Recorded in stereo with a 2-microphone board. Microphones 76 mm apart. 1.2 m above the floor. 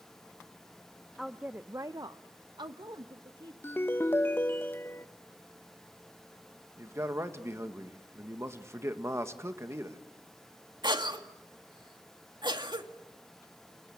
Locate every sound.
1.2 s a woman speaking: centre (ahead or behind), 0.7 m; by 3.5 s 80° right, 1.4 m
3.6 s a ringtone: 25° left (ahead or behind), 0.5 m
6.8 s a man speaking: 40° right (ahead or behind), 1.7 m
10.8 s a cough: 85° right, 2 m